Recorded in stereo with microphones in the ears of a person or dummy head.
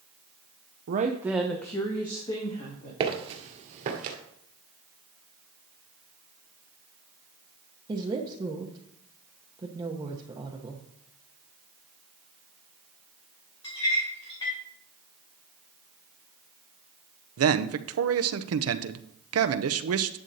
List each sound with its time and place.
0.9 s a woman speaking: 55° right (ahead or behind), 0.6 m; by 2.9 s 30° left (ahead or behind), 2.5 m
3.0 s footsteps: 30° right (ahead or behind), 1.5 m; by 4.2 s 50° right (ahead or behind), 1.9 m
7.9 s a woman speaking: 20° right (ahead or behind), 0.8 m
13.6 s a clink: 30° left (ahead or behind), 3.5 m
17.4 s a man speaking: 70° right (ahead or behind), 0.6 m